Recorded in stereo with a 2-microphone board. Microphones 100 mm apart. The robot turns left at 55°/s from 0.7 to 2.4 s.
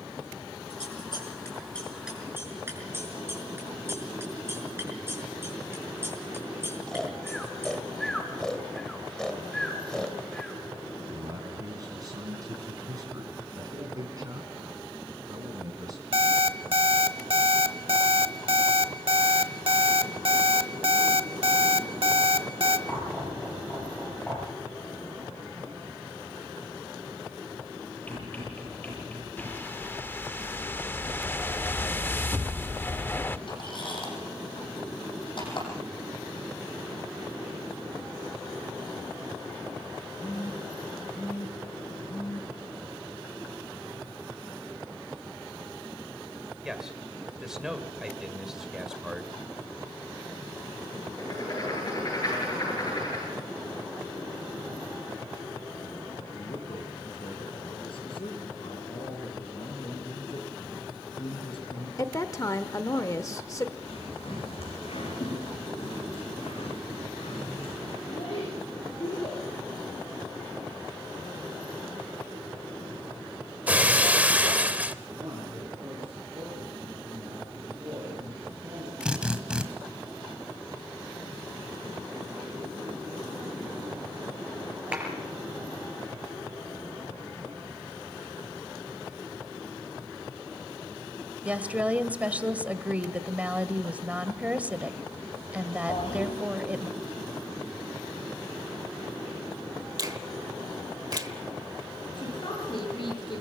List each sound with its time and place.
0.7 s scissors: 65° left (ahead or behind), 6 m; by 7.8 s 25° right (ahead or behind), 6 m
6.9 s snoring: 5° left (ahead or behind), 2.5 m
11.1 s a man speaking: 40° right (ahead or behind), 3.5 m
16.1 s an alarm clock: 65° right (ahead or behind), 1.1 m
22.9 s knocking: 15° left (ahead or behind), 10 m
29.4 s a whoosh: 20° left (ahead or behind), 0.5 m
33.5 s a squeak: 55° left (ahead or behind), 6 m
40.2 s a phone buzzing: 50° left (ahead or behind), 3 m
46.6 s a man speaking: 5° right (ahead or behind), 1.9 m
51.2 s writing: 40° left (ahead or behind), 8.5 m
56.3 s a man speaking: 65° left (ahead or behind), 4.5 m
62.0 s a woman speaking: 35° left (ahead or behind), 0.9 m
63.9 s footsteps: 80° left, 8.5 m; by 68.0 s 85° left, 13.5 m
68.0 s a child speaking: 70° left (ahead or behind), 7 m
73.7 s breaking glass: 15° right (ahead or behind), 0.9 m
75.0 s a man speaking: 30° right (ahead or behind), 8.5 m
79.0 s a drill: 10° right (ahead or behind), 1.8 m
84.9 s a clap: 15° right (ahead or behind), 6.5 m
91.5 s a woman speaking: 15° right (ahead or behind), 1.4 m
95.9 s a toilet flushing: 70° left (ahead or behind), 1.9 m
100.0 s a finger snap: 40° right (ahead or behind), 1.4 m
102.2 s a woman speaking: 55° left (ahead or behind), 8 m